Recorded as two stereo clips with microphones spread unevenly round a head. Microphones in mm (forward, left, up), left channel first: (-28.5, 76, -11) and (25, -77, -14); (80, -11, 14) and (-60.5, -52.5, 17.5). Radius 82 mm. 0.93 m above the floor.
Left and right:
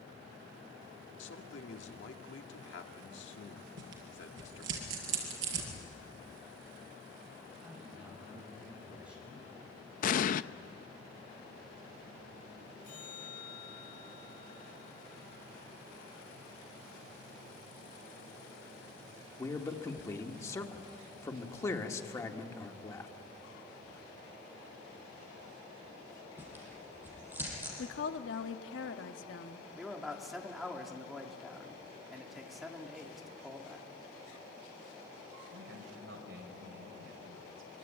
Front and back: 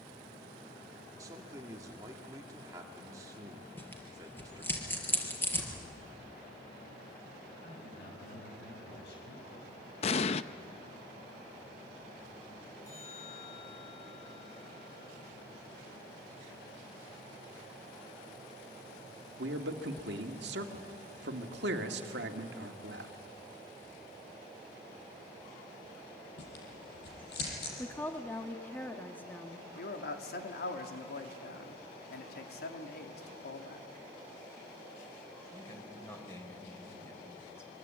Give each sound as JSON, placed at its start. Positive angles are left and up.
{"t": 1.2, "sound": "a man speaking", "azimuth_deg": 125, "distance_m": 2.5}
{"t": 3.8, "sound": "tearing paper", "azimuth_deg": -60, "distance_m": 4.5}
{"t": 7.6, "sound": "a man speaking", "azimuth_deg": 15, "distance_m": 8.5}
{"t": 10.0, "sound": "an explosion", "azimuth_deg": 65, "distance_m": 0.6}
{"t": 12.8, "sound": "a bell", "azimuth_deg": 70, "distance_m": 9.5}
{"t": 19.4, "sound": "a man speaking", "azimuth_deg": -175, "distance_m": 1.8}
{"t": 26.4, "sound": "tearing paper", "azimuth_deg": 10, "distance_m": 6.5}
{"t": 27.8, "sound": "a woman speaking", "azimuth_deg": 95, "distance_m": 1.2}
{"t": 29.8, "sound": "a man speaking", "azimuth_deg": 20, "distance_m": 2.5}
{"t": 35.5, "sound": "a man speaking", "azimuth_deg": -55, "distance_m": 5.0}